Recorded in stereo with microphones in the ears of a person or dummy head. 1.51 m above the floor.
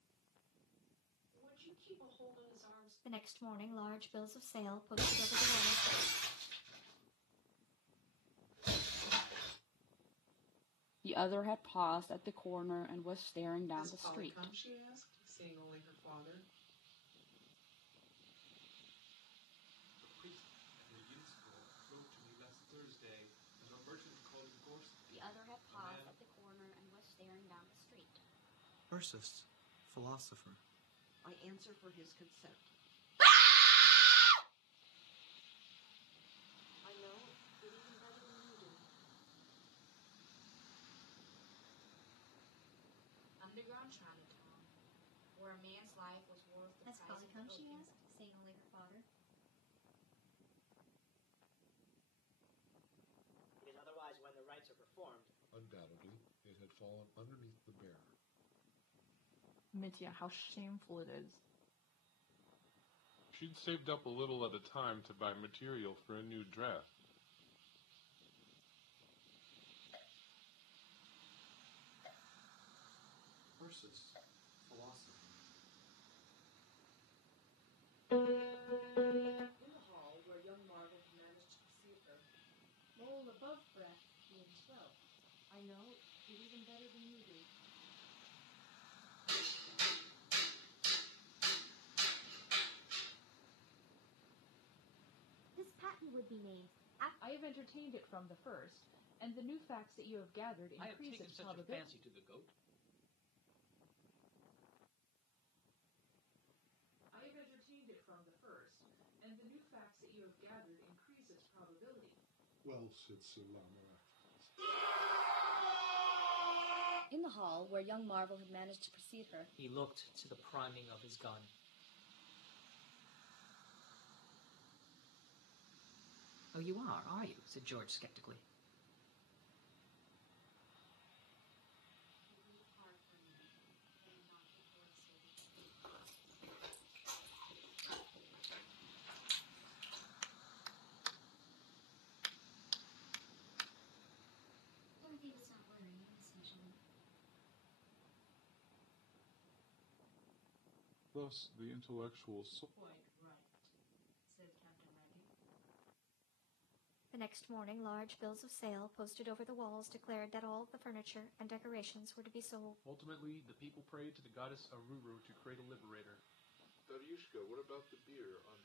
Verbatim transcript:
Would you keep a hold on his arms? The next morning, large bills of sale posted over the wall. The other had paused at the corner and was staring down the street. Come, she asked, seeing only her father. Thursday, an emergency called Gorsuch. The other had paused at the corner and was staring down the street. Ursus, philosopher. I answer for his consent. I know it even better than you do. Underground Chinatown, where a man's life was worth the price of opium. Has Polly come, she asked, saying only her father. Otherwise, when the rites are performed... Undoubtedly, it had fallen underneath the bearer. Mitya, how shameful it is. She'd saved up a little at a time to buy material for a new dress. Ursus, philosopher. In the hall, where young Margaret managed to perceive her, rolled above breath being twelve. I know it even better than you do. This patent would be named. I have entertained it from the first, and the new facts that you have gathered increase its probability. I have taken such a fancy to the goat. I have entertained it from the first, and the new facts that you have gathered increase its probability. Well, said Sir Lamorak. In the hall, where young Marvel had managed to precede her, he looked to the priming of his gun. Oh, you are, are you? Said George skeptically. Thus, the intellectual soul. Quite right, said Captain Randy. The next morning, large bills of sale posted over the walls declared that all of the furniture and decorations were to be sold. Ultimately, the people prayed to the goddess Aruru to create a liberator. Daryushka, what about the beer on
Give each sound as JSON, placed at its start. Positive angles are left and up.
{"t": 1.3, "sound": "a woman speaking", "side_deg": -65, "distance_m": 8.0}
{"t": 3.0, "sound": "a woman speaking", "side_deg": 35, "distance_m": 1.4}
{"t": 5.0, "sound": "breaking glass", "side_deg": -80, "distance_m": 9.5}
{"t": 11.0, "sound": "a woman speaking", "side_deg": 10, "distance_m": 0.5}
{"t": 13.8, "sound": "a woman speaking", "side_deg": -80, "distance_m": 5.5}
{"t": 20.0, "sound": "a man speaking", "side_deg": -90, "distance_m": 3.0}
{"t": 25.1, "sound": "a woman speaking", "side_deg": -10, "distance_m": 2.0}
{"t": 28.9, "sound": "a man speaking", "side_deg": -75, "distance_m": 0.7}
{"t": 31.2, "sound": "a woman speaking", "side_deg": 0, "distance_m": 1.4}
{"t": 33.2, "sound": "a scream", "side_deg": -55, "distance_m": 0.7}
{"t": 36.8, "sound": "a woman speaking", "side_deg": 25, "distance_m": 5.0}
{"t": 43.4, "sound": "a woman speaking", "side_deg": -85, "distance_m": 4.0}
{"t": 46.9, "sound": "a woman speaking", "side_deg": -65, "distance_m": 3.0}
{"t": 53.6, "sound": "a man speaking", "side_deg": 5, "distance_m": 4.5}
{"t": 55.5, "sound": "a man speaking", "side_deg": 75, "distance_m": 1.5}
{"t": 59.7, "sound": "a woman speaking", "side_deg": 15, "distance_m": 0.9}
{"t": 63.3, "sound": "a man speaking", "side_deg": 35, "distance_m": 1.2}
{"t": 69.9, "sound": "a pop", "side_deg": 25, "distance_m": 3.0}
{"t": 73.6, "sound": "a man speaking", "side_deg": -50, "distance_m": 4.0}
{"t": 78.1, "sound": "a piano", "side_deg": 30, "distance_m": 1.1}
{"t": 79.6, "sound": "a woman speaking", "side_deg": -65, "distance_m": 5.5}
{"t": 83.0, "sound": "a woman speaking", "side_deg": -70, "distance_m": 3.5}
{"t": 85.5, "sound": "a woman speaking", "side_deg": -5, "distance_m": 2.5}
{"t": 89.3, "sound": "hammering", "side_deg": -85, "distance_m": 8.0}
{"t": 95.6, "sound": "a woman speaking", "side_deg": -60, "distance_m": 0.7}
{"t": 97.2, "sound": "a woman speaking", "side_deg": 25, "distance_m": 0.9}
{"t": 100.8, "sound": "a man speaking", "side_deg": -5, "distance_m": 1.9}
{"t": 107.1, "sound": "a woman speaking", "side_deg": -75, "distance_m": 5.0}
{"t": 112.6, "sound": "a man speaking", "side_deg": -75, "distance_m": 4.0}
{"t": 114.6, "sound": "a scream", "side_deg": -60, "distance_m": 5.5}
{"t": 117.1, "sound": "a woman speaking", "side_deg": -50, "distance_m": 0.8}
{"t": 119.6, "sound": "a man speaking", "side_deg": 55, "distance_m": 1.6}
{"t": 126.5, "sound": "a woman speaking", "side_deg": -50, "distance_m": 0.9}
{"t": 132.3, "sound": "a woman speaking", "side_deg": -70, "distance_m": 9.5}
{"t": 135.4, "sound": "chewing", "side_deg": -65, "distance_m": 6.0}
{"t": 140.2, "sound": "a clap", "side_deg": -75, "distance_m": 0.7}
{"t": 145.0, "sound": "a woman speaking", "side_deg": -85, "distance_m": 7.5}
{"t": 151.1, "sound": "a man speaking", "side_deg": -25, "distance_m": 0.6}
{"t": 152.8, "sound": "a woman speaking", "side_deg": -65, "distance_m": 6.5}
{"t": 157.1, "sound": "a woman speaking", "side_deg": 50, "distance_m": 0.6}
{"t": 162.8, "sound": "a man speaking", "side_deg": 5, "distance_m": 0.9}
{"t": 166.9, "sound": "a man speaking", "side_deg": 0, "distance_m": 4.5}